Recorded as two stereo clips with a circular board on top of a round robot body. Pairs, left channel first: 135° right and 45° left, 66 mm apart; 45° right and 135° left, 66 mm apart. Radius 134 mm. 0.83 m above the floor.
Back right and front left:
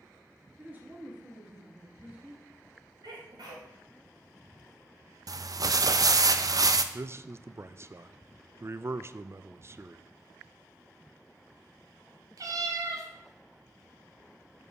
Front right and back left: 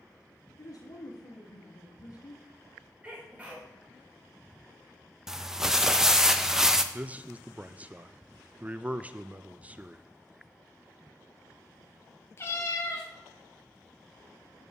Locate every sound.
0.6 s a man speaking: 15° right, 1.8 m
3.0 s a sneeze: 60° left, 3 m
5.3 s crumpling: 55° left, 0.6 m
6.9 s a man speaking: 75° left, 0.6 m
12.4 s a cat meowing: 10° left, 0.9 m